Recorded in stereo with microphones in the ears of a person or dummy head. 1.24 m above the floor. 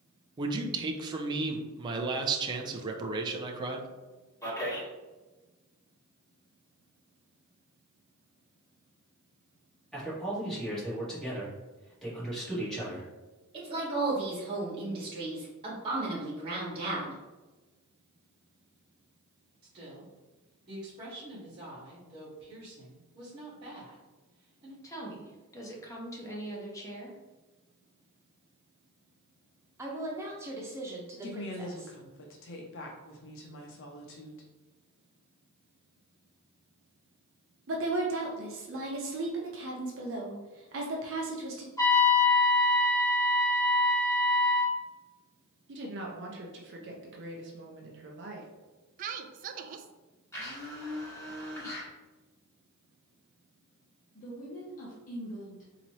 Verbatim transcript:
"Would you take from me my last chance of reparation?" I cried. After all these years they worked together, they understood each other. It's like all these home industries, abominably ground down. Still, the expression of his eye, though piercing, was not bad. And tell me, does it come to any other chair? I will announce your decision to the Give princess. Give me a little comfort to take back with me to my solitude. But they were doubtless lying asleep in the cabins below, as the passage was to... He did not want her to forget the greatest moment in her life. Hi, so this. The women of England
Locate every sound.
0.4 s a man speaking: 25° right (ahead or behind), 0.6 m
4.4 s a man speaking: 10° left (ahead or behind), 1.9 m
9.9 s a man speaking: centre (ahead or behind), 1.7 m
13.5 s a woman speaking: 30° right (ahead or behind), 1.9 m
19.6 s a woman speaking: 30° right (ahead or behind), 1.7 m
24.8 s a woman speaking: 15° left (ahead or behind), 1.1 m
29.8 s a woman speaking: 15° right (ahead or behind), 0.7 m
31.2 s a woman speaking: 60° left (ahead or behind), 0.8 m
37.7 s a woman speaking: 60° right (ahead or behind), 1.0 m
41.8 s a trumpet: 15° left (ahead or behind), 0.9 m
45.7 s a woman speaking: 50° right (ahead or behind), 0.7 m
49.0 s a woman speaking: 45° right (ahead or behind), 0.5 m
50.3 s a blender: 10° left (ahead or behind), 1.9 m
54.1 s a woman speaking: 40° left (ahead or behind), 0.8 m